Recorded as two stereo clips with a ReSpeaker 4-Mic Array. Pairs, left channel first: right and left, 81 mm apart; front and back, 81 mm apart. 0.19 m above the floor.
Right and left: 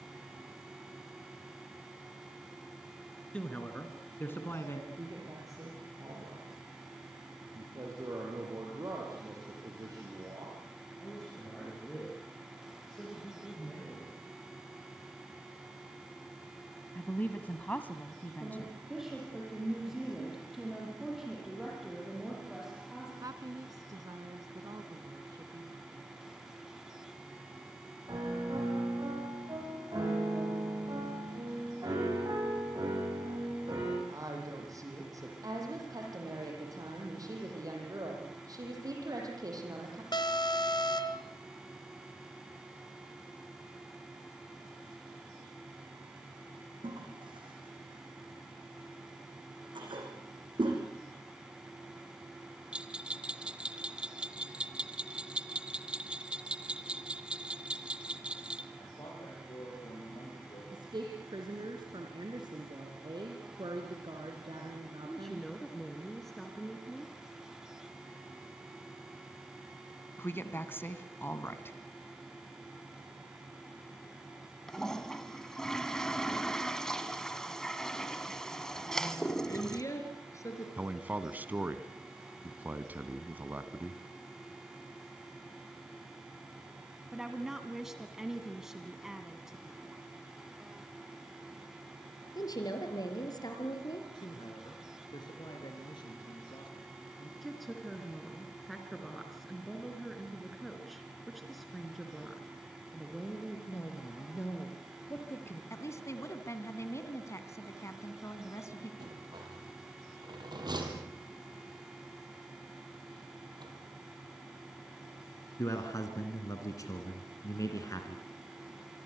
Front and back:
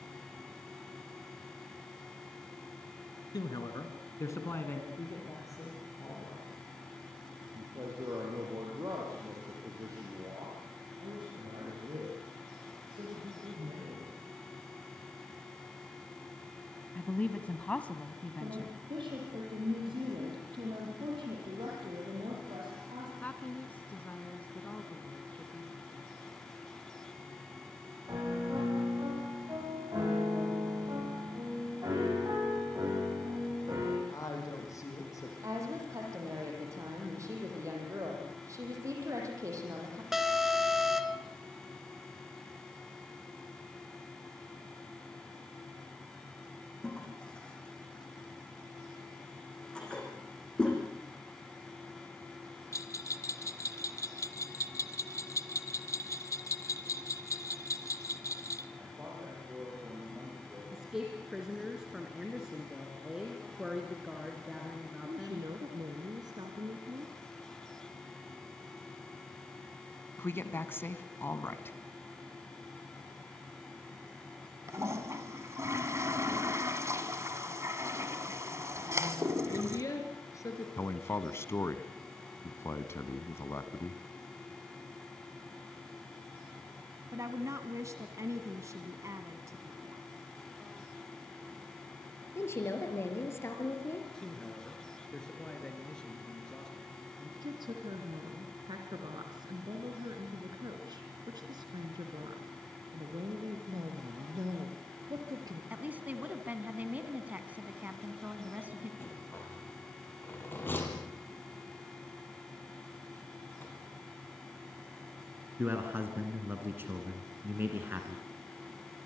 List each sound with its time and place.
3.3 s a man speaking: 15° right, 3 m; by 4.8 s 55° right, 2 m
4.9 s a woman speaking: 45° left, 6.5 m
7.5 s a man speaking: 135° left, 5.5 m
11.0 s a man speaking: 175° right, 10 m
16.9 s a woman speaking: 50° right, 1.1 m
18.4 s a woman speaking: 175° left, 7.5 m
23.2 s a woman speaking: 65° left, 1.8 m
28.1 s a piano: 130° left, 7.5 m
34.1 s a woman speaking: 45° left, 7 m
35.4 s a woman speaking: 130° left, 8 m
40.1 s an alarm: 95° right, 1.6 m
46.8 s a toilet flushing: 75° left, 6 m
52.7 s a bell: 20° left, 0.8 m
58.8 s a man speaking: 115° right, 9 m
60.7 s a woman speaking: 100° left, 2.5 m
65.0 s a woman speaking: 175° right, 2 m
70.2 s a woman speaking: 45° right, 1.7 m
74.7 s a toilet flushing: 170° right, 1.7 m
79.4 s a woman speaking: 45° right, 4 m
80.8 s a man speaking: 35° left, 1.4 m
87.1 s a woman speaking: 170° left, 1.3 m
92.3 s a woman speaking: 55° right, 4.5 m
94.2 s a man speaking: 80° right, 3.5 m
97.4 s a woman speaking: straight behind, 3 m
103.7 s a woman speaking: 150° right, 3 m
105.7 s a woman speaking: 120° right, 2 m
109.0 s a rattle: 65° left, 3.5 m
115.6 s a man speaking: 125° right, 2.5 m